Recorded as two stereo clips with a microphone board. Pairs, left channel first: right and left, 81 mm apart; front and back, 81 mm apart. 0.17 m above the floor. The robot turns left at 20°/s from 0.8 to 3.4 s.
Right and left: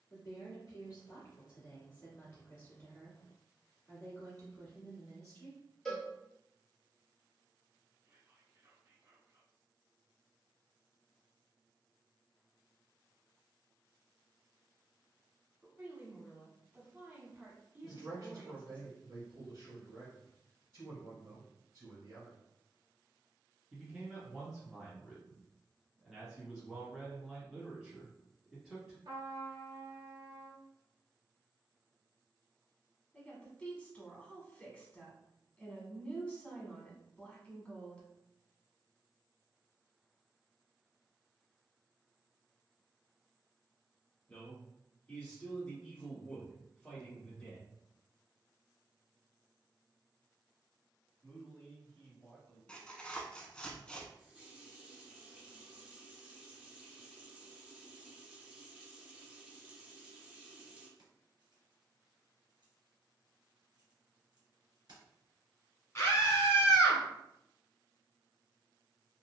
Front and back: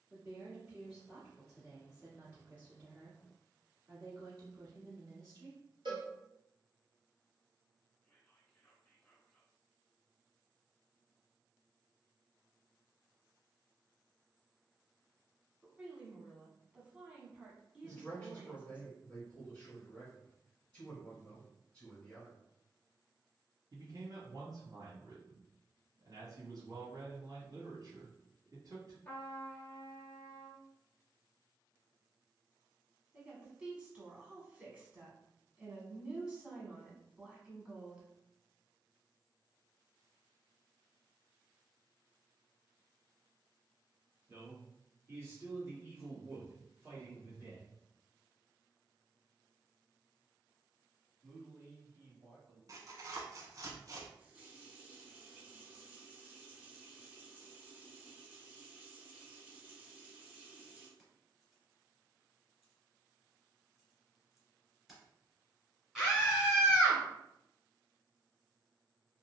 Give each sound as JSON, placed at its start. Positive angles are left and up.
{"t": 0.1, "sound": "a woman speaking", "azimuth_deg": -110, "distance_m": 1.6}
{"t": 5.8, "sound": "a cowbell", "azimuth_deg": -170, "distance_m": 1.3}
{"t": 8.0, "sound": "whispering", "azimuth_deg": 75, "distance_m": 1.4}
{"t": 15.6, "sound": "a woman speaking", "azimuth_deg": 120, "distance_m": 1.1}
{"t": 17.8, "sound": "a man speaking", "azimuth_deg": 70, "distance_m": 1.4}
{"t": 23.7, "sound": "a man speaking", "azimuth_deg": 175, "distance_m": 1.8}
{"t": 29.1, "sound": "a trumpet", "azimuth_deg": 70, "distance_m": 1.0}
{"t": 33.1, "sound": "a woman speaking", "azimuth_deg": -140, "distance_m": 1.1}
{"t": 44.3, "sound": "a man speaking", "azimuth_deg": -160, "distance_m": 1.9}
{"t": 51.2, "sound": "a man speaking", "azimuth_deg": -170, "distance_m": 1.4}
{"t": 52.7, "sound": "tearing paper", "azimuth_deg": -165, "distance_m": 0.5}
{"t": 54.2, "sound": "a running tap", "azimuth_deg": 145, "distance_m": 0.8}
{"t": 61.0, "sound": "keys jangling", "azimuth_deg": 95, "distance_m": 1.8}
{"t": 66.0, "sound": "a scream", "azimuth_deg": -105, "distance_m": 1.4}